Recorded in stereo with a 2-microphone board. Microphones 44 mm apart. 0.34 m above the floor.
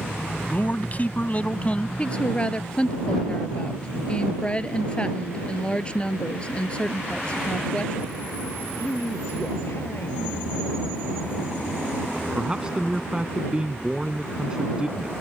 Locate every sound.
0.5 s a man speaking: 40° left (ahead or behind); by 1.9 s 30° left (ahead or behind)
2.0 s a woman speaking: 25° left (ahead or behind)
8.8 s a man speaking: 60° left (ahead or behind)
12.3 s a man speaking: 20° right (ahead or behind)